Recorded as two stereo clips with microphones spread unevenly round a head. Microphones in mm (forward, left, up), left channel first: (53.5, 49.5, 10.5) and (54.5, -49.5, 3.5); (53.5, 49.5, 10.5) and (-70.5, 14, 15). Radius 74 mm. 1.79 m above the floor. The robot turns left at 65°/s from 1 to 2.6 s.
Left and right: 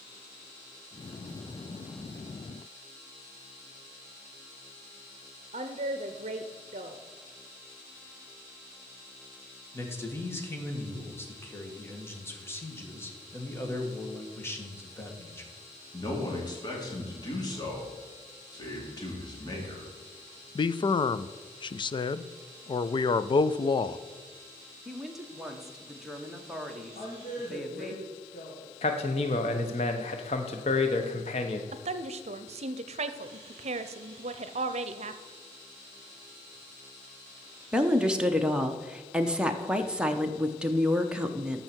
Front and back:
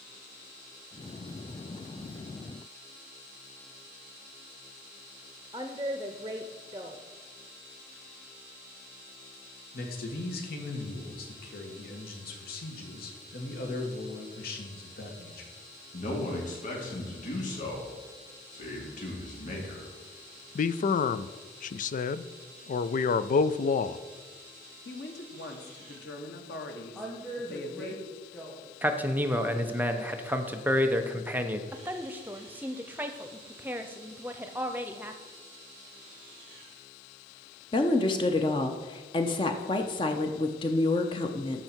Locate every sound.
5.5 s a woman speaking: 95° right, 0.6 m
9.7 s a man speaking: 25° left, 2 m
15.9 s a man speaking: 45° left, 3.5 m
20.6 s a man speaking: 45° left, 0.5 m
24.9 s a woman speaking: straight ahead, 1.4 m
26.9 s a woman speaking: 105° left, 1.8 m
28.8 s a man speaking: 120° left, 1.0 m
31.7 s a woman speaking: 85° right, 0.7 m
37.7 s a woman speaking: 10° right, 0.8 m